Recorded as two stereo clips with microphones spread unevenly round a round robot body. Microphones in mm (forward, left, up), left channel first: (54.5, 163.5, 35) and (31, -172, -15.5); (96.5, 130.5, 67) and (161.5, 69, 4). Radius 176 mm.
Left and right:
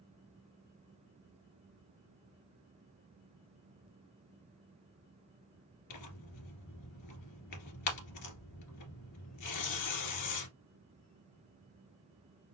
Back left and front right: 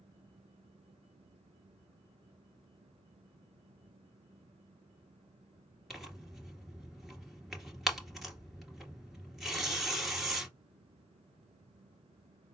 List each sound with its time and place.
5.9 s tearing paper: 50° left, 1.9 m